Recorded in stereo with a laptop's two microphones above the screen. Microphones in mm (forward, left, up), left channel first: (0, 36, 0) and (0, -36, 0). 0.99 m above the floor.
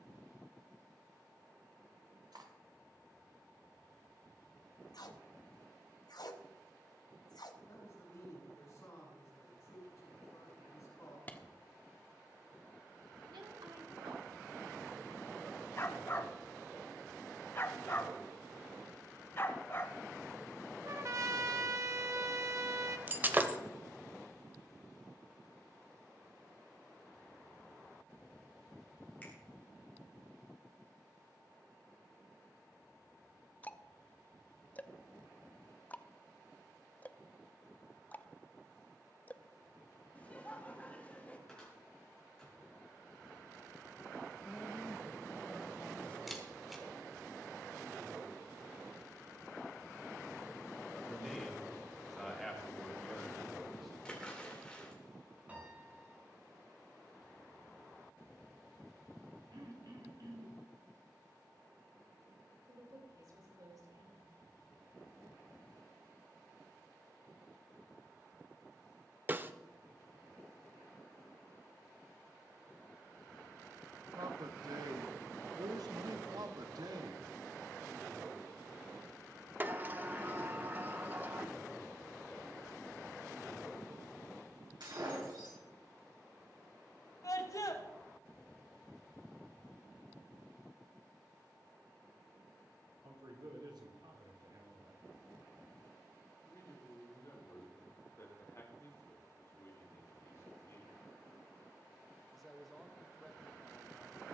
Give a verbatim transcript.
The case was closed again. Papa Dave, where's my Papa Dave? Humphrey Hood isn't competent to handle that. Read it will remember that the Hackney coach was waiting in the piece of meat. As I was often threatened by a master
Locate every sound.
2.3 s cutlery clinking: 65° right (ahead or behind), 1.3 m
4.9 s tape being pulled: 65° left (ahead or behind), 0.9 m
7.7 s a man speaking: 50° left (ahead or behind), 6.5 m
11.3 s a clap: 20° left (ahead or behind), 1.4 m
13.3 s a woman speaking: 80° right, 2.5 m
15.8 s a dog barking: 35° left (ahead or behind), 0.9 m
20.9 s a trumpet: 40° right (ahead or behind), 0.8 m
23.1 s breaking glass: 25° right (ahead or behind), 0.8 m
29.2 s a finger snap: 25° left (ahead or behind), 4 m
33.6 s ticking: 20° left (ahead or behind), 0.5 m
40.1 s laughter: 20° left (ahead or behind), 2 m
41.5 s a cupboard door: 15° left (ahead or behind), 4 m
44.5 s a woman speaking: 20° left (ahead or behind), 0.6 m
46.3 s a camera shutter: centre (ahead or behind), 1.4 m
51.0 s a man speaking: centre (ahead or behind), 2 m
54.0 s a splash: 15° left (ahead or behind), 2.5 m
55.5 s a piano: 20° right (ahead or behind), 3 m
59.5 s throat clearing: 65° right (ahead or behind), 2.0 m
62.7 s a woman speaking: 65° right (ahead or behind), 7.5 m
69.3 s a snare drum: 30° right (ahead or behind), 0.8 m
74.2 s a man speaking: 65° right (ahead or behind), 1.4 m
79.6 s a sliding door: 25° right (ahead or behind), 0.6 m
84.8 s breaking glass: 80° right, 6.5 m
87.2 s a scream: 50° left (ahead or behind), 1.5 m
93.0 s a man speaking: 75° right (ahead or behind), 3 m
96.5 s a man speaking: 45° left (ahead or behind), 3.5 m
102.3 s a man speaking: 5° left (ahead or behind), 0.9 m